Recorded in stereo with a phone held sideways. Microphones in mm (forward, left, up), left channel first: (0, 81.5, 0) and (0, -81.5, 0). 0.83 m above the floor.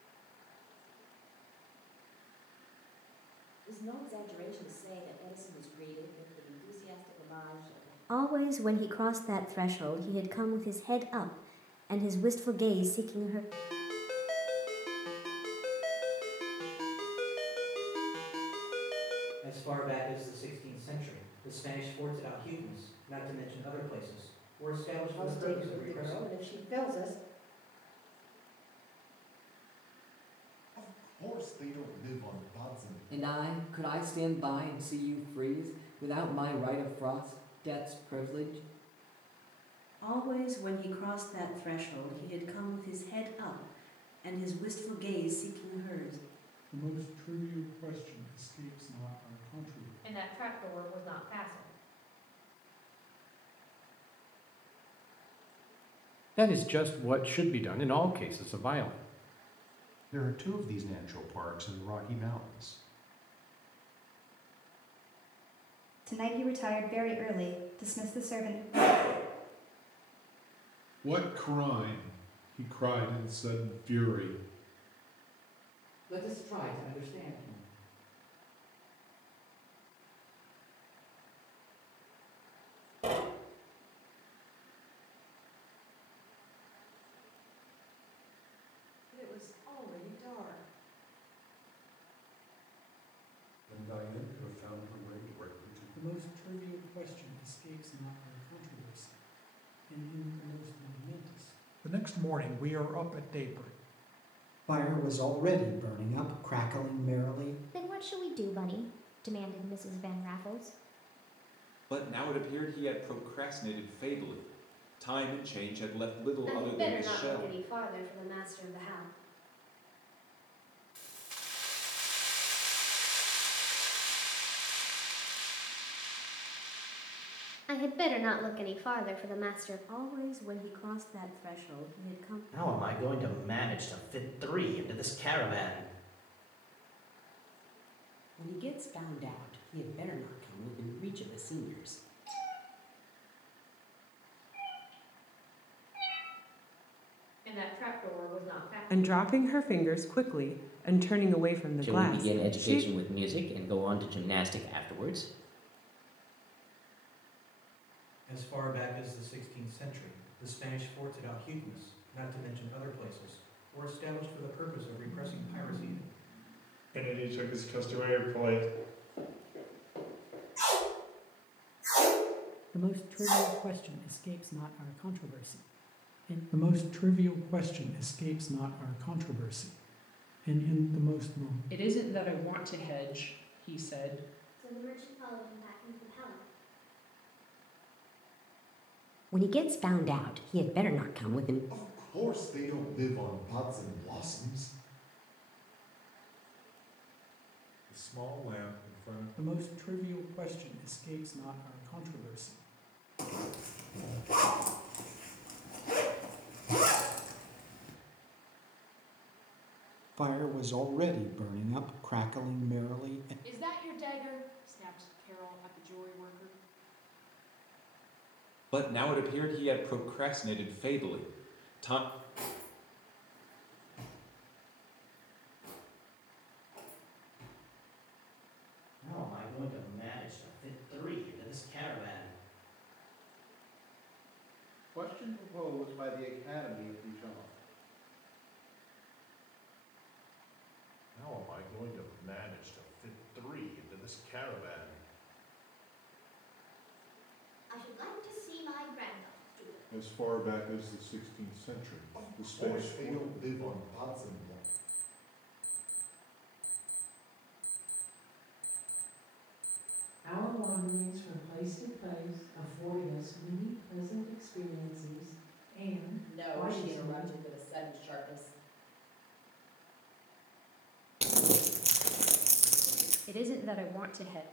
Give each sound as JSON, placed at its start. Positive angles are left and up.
{"t": 3.7, "sound": "a woman speaking", "side_deg": 80, "distance_m": 1.8}
{"t": 8.1, "sound": "a woman speaking", "side_deg": -20, "distance_m": 0.6}
{"t": 13.5, "sound": "a ringtone", "side_deg": 5, "distance_m": 0.8}
{"t": 19.4, "sound": "a man speaking", "side_deg": 70, "distance_m": 3.0}
{"t": 25.2, "sound": "a woman speaking", "side_deg": 45, "distance_m": 2.0}
{"t": 30.8, "sound": "a man speaking", "side_deg": 55, "distance_m": 1.7}
{"t": 33.1, "sound": "a man speaking", "side_deg": -30, "distance_m": 0.9}
{"t": 40.0, "sound": "a woman speaking", "side_deg": 70, "distance_m": 1.6}
{"t": 46.7, "sound": "a man speaking", "side_deg": 5, "distance_m": 1.3}
{"t": 50.0, "sound": "a woman speaking", "side_deg": 30, "distance_m": 2.0}
{"t": 56.4, "sound": "a man speaking", "side_deg": 10, "distance_m": 0.6}
{"t": 60.1, "sound": "a man speaking", "side_deg": -5, "distance_m": 1.5}
{"t": 66.1, "sound": "a woman speaking", "side_deg": -5, "distance_m": 1.7}
{"t": 68.7, "sound": "a scream", "side_deg": 65, "distance_m": 4.0}
{"t": 71.0, "sound": "a man speaking", "side_deg": -30, "distance_m": 0.8}
{"t": 76.1, "sound": "a man speaking", "side_deg": 45, "distance_m": 3.0}
{"t": 83.0, "sound": "knocking", "side_deg": -40, "distance_m": 0.8}
{"t": 89.1, "sound": "a woman speaking", "side_deg": 25, "distance_m": 2.0}
{"t": 93.7, "sound": "a man speaking", "side_deg": 75, "distance_m": 3.0}
{"t": 96.0, "sound": "a man speaking", "side_deg": 65, "distance_m": 1.8}
{"t": 101.8, "sound": "a man speaking", "side_deg": -10, "distance_m": 0.7}
{"t": 104.7, "sound": "a man speaking", "side_deg": 55, "distance_m": 1.4}
{"t": 107.7, "sound": "a woman speaking", "side_deg": 5, "distance_m": 0.5}
{"t": 111.9, "sound": "a man speaking", "side_deg": 25, "distance_m": 1.4}
{"t": 116.5, "sound": "a woman speaking", "side_deg": 55, "distance_m": 3.5}
{"t": 121.0, "sound": "keys jangling", "side_deg": 0, "distance_m": 1.2}
{"t": 127.7, "sound": "a woman speaking", "side_deg": 5, "distance_m": 1.0}
{"t": 129.9, "sound": "a woman speaking", "side_deg": -15, "distance_m": 0.9}
{"t": 132.5, "sound": "a man speaking", "side_deg": 10, "distance_m": 1.7}
{"t": 138.4, "sound": "a woman speaking", "side_deg": 35, "distance_m": 1.2}
{"t": 142.3, "sound": "a cat meowing", "side_deg": 85, "distance_m": 1.9}
{"t": 147.4, "sound": "a woman speaking", "side_deg": 75, "distance_m": 3.0}
{"t": 148.9, "sound": "a woman speaking", "side_deg": 15, "distance_m": 0.5}
{"t": 151.8, "sound": "a man speaking", "side_deg": -25, "distance_m": 0.7}
{"t": 158.3, "sound": "a man speaking", "side_deg": 55, "distance_m": 2.5}
{"t": 165.0, "sound": "a phone buzzing", "side_deg": -5, "distance_m": 0.9}
{"t": 166.9, "sound": "a man speaking", "side_deg": -40, "distance_m": 1.2}
{"t": 168.8, "sound": "running footsteps", "side_deg": 65, "distance_m": 3.5}
{"t": 170.6, "sound": "tape being pulled", "side_deg": 40, "distance_m": 2.5}
{"t": 172.7, "sound": "a man speaking", "side_deg": 10, "distance_m": 0.5}
{"t": 176.5, "sound": "a man speaking", "side_deg": 0, "distance_m": 0.6}
{"t": 181.7, "sound": "a woman speaking", "side_deg": 60, "distance_m": 1.1}
{"t": 184.6, "sound": "a woman speaking", "side_deg": 35, "distance_m": 2.5}
{"t": 189.3, "sound": "a woman speaking", "side_deg": 5, "distance_m": 0.5}
{"t": 191.7, "sound": "a man speaking", "side_deg": 70, "distance_m": 1.9}
{"t": 197.9, "sound": "a man speaking", "side_deg": 50, "distance_m": 1.6}
{"t": 199.4, "sound": "a man speaking", "side_deg": -15, "distance_m": 1.1}
{"t": 203.2, "sound": "a zipper", "side_deg": 55, "distance_m": 1.0}
{"t": 210.2, "sound": "a man speaking", "side_deg": -40, "distance_m": 0.5}
{"t": 213.4, "sound": "a woman speaking", "side_deg": -25, "distance_m": 1.3}
{"t": 218.7, "sound": "a man speaking", "side_deg": 30, "distance_m": 1.1}
{"t": 222.1, "sound": "cutlery clinking", "side_deg": 55, "distance_m": 1.8}
{"t": 229.0, "sound": "a man speaking", "side_deg": 50, "distance_m": 3.5}
{"t": 234.9, "sound": "a man speaking", "side_deg": -5, "distance_m": 1.3}
{"t": 241.2, "sound": "a man speaking", "side_deg": 10, "distance_m": 1.6}
{"t": 247.7, "sound": "a woman speaking", "side_deg": 70, "distance_m": 2.5}
{"t": 249.9, "sound": "a man speaking", "side_deg": 45, "distance_m": 0.9}
{"t": 252.1, "sound": "a man speaking", "side_deg": 70, "distance_m": 3.5}
{"t": 254.6, "sound": "an alarm clock", "side_deg": -60, "distance_m": 0.8}
{"t": 260.2, "sound": "a woman speaking", "side_deg": 50, "distance_m": 3.0}
{"t": 266.2, "sound": "a woman speaking", "side_deg": 55, "distance_m": 4.0}
{"t": 271.2, "sound": "crumpling", "side_deg": -40, "distance_m": 0.5}
{"t": 273.3, "sound": "a woman speaking", "side_deg": -15, "distance_m": 0.7}